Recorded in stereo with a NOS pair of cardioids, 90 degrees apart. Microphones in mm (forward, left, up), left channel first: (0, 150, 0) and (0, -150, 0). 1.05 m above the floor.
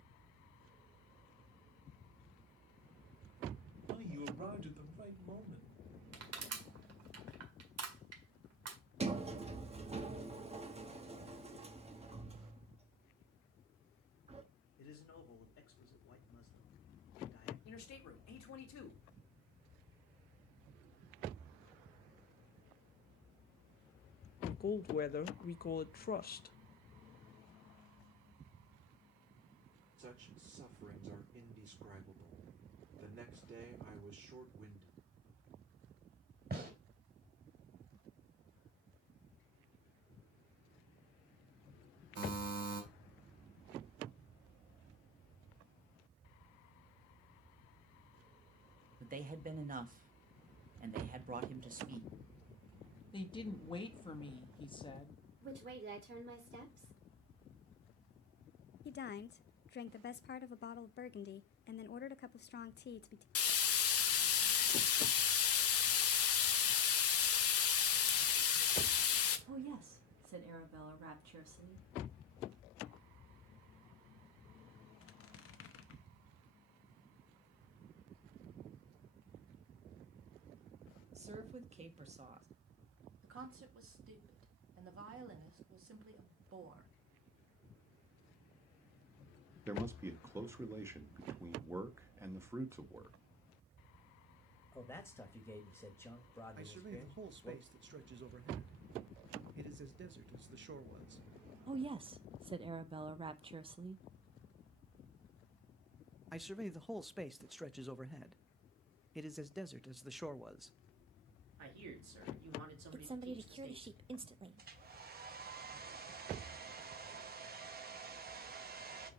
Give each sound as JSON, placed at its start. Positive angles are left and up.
{"t": 3.9, "sound": "a man speaking", "azimuth_deg": -30, "distance_m": 2.5}
{"t": 6.1, "sound": "crushing", "azimuth_deg": -55, "distance_m": 1.9}
{"t": 9.0, "sound": "a sliding door", "azimuth_deg": -20, "distance_m": 0.8}
{"t": 14.8, "sound": "a man speaking", "azimuth_deg": 55, "distance_m": 1.7}
{"t": 17.6, "sound": "a man speaking", "azimuth_deg": 70, "distance_m": 1.8}
{"t": 24.4, "sound": "a woman speaking", "azimuth_deg": 30, "distance_m": 0.7}
{"t": 30.0, "sound": "a man speaking", "azimuth_deg": -40, "distance_m": 3.0}
{"t": 36.5, "sound": "a gunshot", "azimuth_deg": -30, "distance_m": 3.0}
{"t": 42.2, "sound": "a buzzer", "azimuth_deg": -55, "distance_m": 3.0}
{"t": 49.0, "sound": "a man speaking", "azimuth_deg": -30, "distance_m": 1.2}
{"t": 53.1, "sound": "a woman speaking", "azimuth_deg": 15, "distance_m": 1.2}
{"t": 55.4, "sound": "a woman speaking", "azimuth_deg": -35, "distance_m": 3.0}
{"t": 58.9, "sound": "a woman speaking", "azimuth_deg": 35, "distance_m": 0.6}
{"t": 63.4, "sound": "frying", "azimuth_deg": 50, "distance_m": 0.9}
{"t": 69.5, "sound": "a woman speaking", "azimuth_deg": -65, "distance_m": 1.6}
{"t": 75.0, "sound": "a squeak", "azimuth_deg": 45, "distance_m": 0.8}
{"t": 81.2, "sound": "a woman speaking", "azimuth_deg": -20, "distance_m": 1.3}
{"t": 83.2, "sound": "a woman speaking", "azimuth_deg": -50, "distance_m": 2.0}
{"t": 89.7, "sound": "a man speaking", "azimuth_deg": -10, "distance_m": 1.0}
{"t": 94.7, "sound": "a man speaking", "azimuth_deg": 10, "distance_m": 1.8}
{"t": 96.6, "sound": "a man speaking", "azimuth_deg": -40, "distance_m": 1.0}
{"t": 101.7, "sound": "a woman speaking", "azimuth_deg": -20, "distance_m": 0.6}
{"t": 106.3, "sound": "a man speaking", "azimuth_deg": 0, "distance_m": 0.5}
{"t": 111.6, "sound": "a man speaking", "azimuth_deg": -65, "distance_m": 2.0}
{"t": 112.9, "sound": "a woman speaking", "azimuth_deg": -20, "distance_m": 0.7}
{"t": 114.6, "sound": "a hair dryer", "azimuth_deg": -30, "distance_m": 0.9}